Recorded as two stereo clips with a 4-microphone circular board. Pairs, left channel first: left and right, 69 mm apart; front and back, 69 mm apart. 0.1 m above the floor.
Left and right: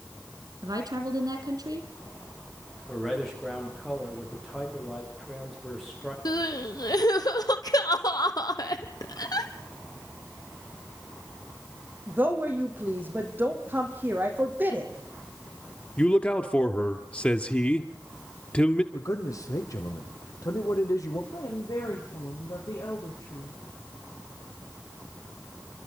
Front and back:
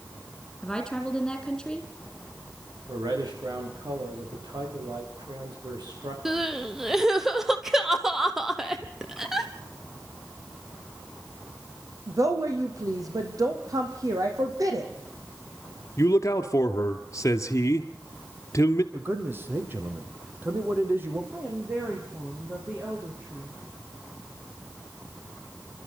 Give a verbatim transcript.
Have I traveled in that country? A reddish brown color with a tiger-like transverse structure. Oh, God! Go where you please, but don't come here. I forbid it. You look out for her, says he. Till mi- For goodness sake, gentlemen, tell me what it is you want. I am very fond of the elder tree.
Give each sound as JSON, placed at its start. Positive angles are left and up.
{"t": 0.6, "sound": "a woman speaking", "azimuth_deg": -80, "distance_m": 3.5}
{"t": 2.9, "sound": "a man speaking", "azimuth_deg": 175, "distance_m": 7.5}
{"t": 6.2, "sound": "crying", "azimuth_deg": 95, "distance_m": 1.4}
{"t": 12.1, "sound": "a woman speaking", "azimuth_deg": -150, "distance_m": 4.0}
{"t": 16.0, "sound": "a man speaking", "azimuth_deg": 25, "distance_m": 1.6}
{"t": 18.9, "sound": "a man speaking", "azimuth_deg": 120, "distance_m": 3.5}
{"t": 21.3, "sound": "a woman speaking", "azimuth_deg": 115, "distance_m": 4.0}